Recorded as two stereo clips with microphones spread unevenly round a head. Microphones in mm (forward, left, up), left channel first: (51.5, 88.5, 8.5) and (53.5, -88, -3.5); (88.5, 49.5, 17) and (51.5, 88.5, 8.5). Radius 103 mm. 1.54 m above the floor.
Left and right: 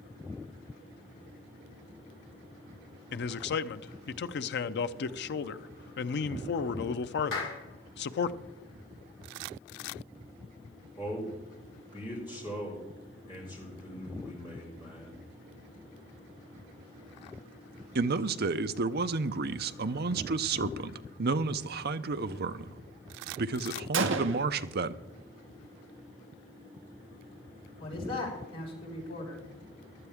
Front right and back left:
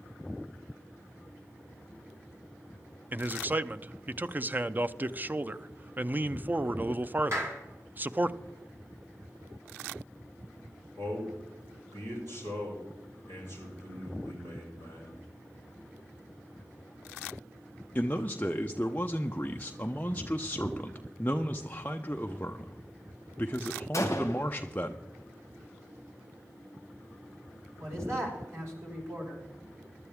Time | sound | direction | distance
3.1 | a man speaking | 75° left | 0.6 m
7.3 | a clap | 100° left | 2.5 m
11.0 | a man speaking | 160° left | 5 m
17.9 | a man speaking | 110° right | 0.5 m
23.9 | a gunshot | 115° right | 0.8 m
27.8 | a man speaking | 105° left | 5.5 m